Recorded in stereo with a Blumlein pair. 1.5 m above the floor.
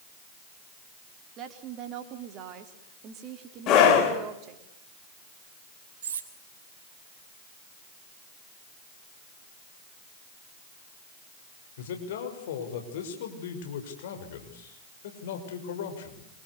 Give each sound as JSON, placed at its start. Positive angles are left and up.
{"t": 1.4, "sound": "a woman speaking", "azimuth_deg": -30, "distance_m": 4.0}
{"t": 3.7, "sound": "a scream", "azimuth_deg": 35, "distance_m": 8.0}
{"t": 6.0, "sound": "cutlery clinking", "azimuth_deg": -60, "distance_m": 4.0}
{"t": 11.8, "sound": "a man speaking", "azimuth_deg": 55, "distance_m": 6.5}